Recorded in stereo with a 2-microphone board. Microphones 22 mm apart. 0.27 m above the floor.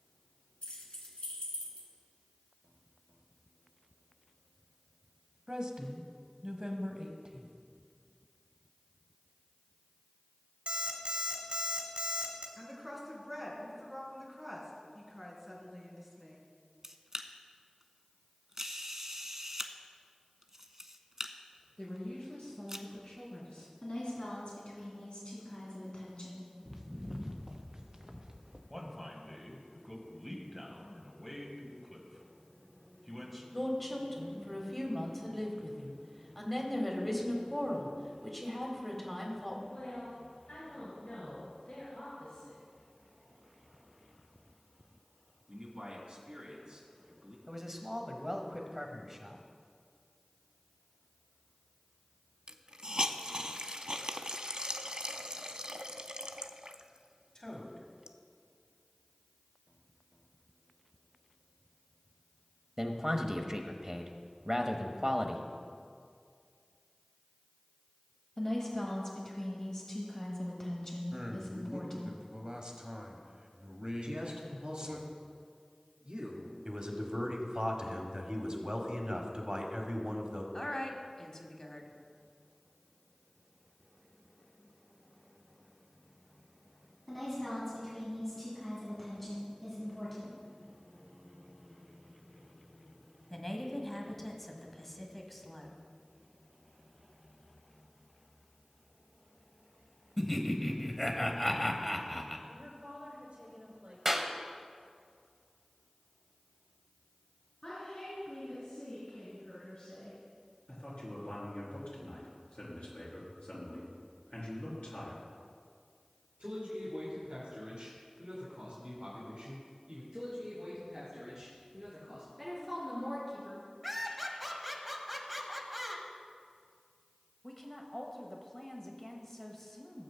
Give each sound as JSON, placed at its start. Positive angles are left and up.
{"t": 0.6, "sound": "keys jangling", "side_deg": 70, "distance_m": 2.0}
{"t": 5.5, "sound": "a woman speaking", "side_deg": -35, "distance_m": 1.2}
{"t": 10.7, "sound": "an alarm clock", "side_deg": -60, "distance_m": 1.3}
{"t": 12.6, "sound": "a woman speaking", "side_deg": -5, "distance_m": 3.0}
{"t": 16.8, "sound": "a camera shutter", "side_deg": -25, "distance_m": 0.7}
{"t": 21.8, "sound": "a woman speaking", "side_deg": 55, "distance_m": 3.5}
{"t": 23.8, "sound": "a woman speaking", "side_deg": 60, "distance_m": 2.5}
{"t": 26.6, "sound": "footsteps", "side_deg": -5, "distance_m": 1.5}
{"t": 28.7, "sound": "a man speaking", "side_deg": 0, "distance_m": 1.9}
{"t": 33.5, "sound": "a woman speaking", "side_deg": 10, "distance_m": 1.6}
{"t": 39.7, "sound": "a woman speaking", "side_deg": 65, "distance_m": 4.5}
{"t": 45.5, "sound": "a man speaking", "side_deg": -40, "distance_m": 2.5}
{"t": 47.5, "sound": "a man speaking", "side_deg": -15, "distance_m": 1.3}
{"t": 52.5, "sound": "a hiss", "side_deg": -40, "distance_m": 0.5}
{"t": 57.4, "sound": "a man speaking", "side_deg": 35, "distance_m": 1.7}
{"t": 62.8, "sound": "a man speaking", "side_deg": -25, "distance_m": 0.9}
{"t": 68.4, "sound": "a woman speaking", "side_deg": 30, "distance_m": 1.5}
{"t": 71.1, "sound": "a man speaking", "side_deg": -35, "distance_m": 1.1}
{"t": 74.0, "sound": "a man speaking", "side_deg": -50, "distance_m": 3.0}
{"t": 76.7, "sound": "a man speaking", "side_deg": -40, "distance_m": 1.3}
{"t": 80.5, "sound": "a woman speaking", "side_deg": 35, "distance_m": 1.4}
{"t": 87.1, "sound": "a woman speaking", "side_deg": 10, "distance_m": 2.5}
{"t": 93.3, "sound": "a woman speaking", "side_deg": 15, "distance_m": 1.5}
{"t": 100.2, "sound": "laughter", "side_deg": 15, "distance_m": 1.0}
{"t": 102.5, "sound": "a woman speaking", "side_deg": -60, "distance_m": 4.5}
{"t": 104.0, "sound": "a clap", "side_deg": -15, "distance_m": 0.9}
{"t": 107.6, "sound": "a woman speaking", "side_deg": 55, "distance_m": 3.5}
{"t": 110.7, "sound": "a man speaking", "side_deg": 70, "distance_m": 3.5}
{"t": 116.4, "sound": "a man speaking", "side_deg": -55, "distance_m": 2.5}
{"t": 120.1, "sound": "a man speaking", "side_deg": -30, "distance_m": 3.0}
{"t": 122.4, "sound": "a woman speaking", "side_deg": -5, "distance_m": 3.5}
{"t": 123.8, "sound": "laughter", "side_deg": -5, "distance_m": 1.6}
{"t": 127.4, "sound": "a woman speaking", "side_deg": 20, "distance_m": 1.2}